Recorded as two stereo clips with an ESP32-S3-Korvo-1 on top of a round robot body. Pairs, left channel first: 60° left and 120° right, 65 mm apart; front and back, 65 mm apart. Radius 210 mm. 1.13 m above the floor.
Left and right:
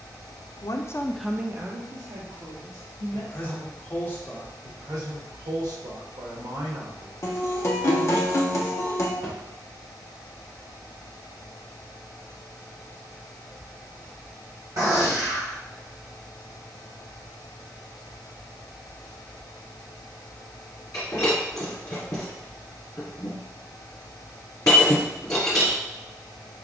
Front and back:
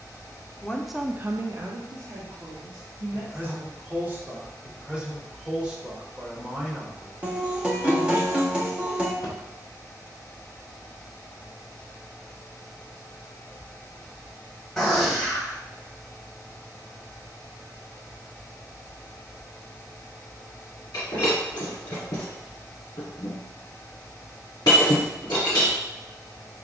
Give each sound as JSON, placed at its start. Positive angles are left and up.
{"t": 0.6, "sound": "a woman speaking", "azimuth_deg": 70, "distance_m": 0.8}
{"t": 3.1, "sound": "a man speaking", "azimuth_deg": 120, "distance_m": 1.3}
{"t": 4.6, "sound": "a man speaking", "azimuth_deg": -105, "distance_m": 1.2}
{"t": 7.2, "sound": "a guitar", "azimuth_deg": 105, "distance_m": 0.6}
{"t": 9.2, "sound": "a thud", "azimuth_deg": -10, "distance_m": 0.5}
{"t": 14.8, "sound": "a gunshot", "azimuth_deg": -90, "distance_m": 1.3}
{"t": 20.9, "sound": "breaking glass", "azimuth_deg": 15, "distance_m": 1.3}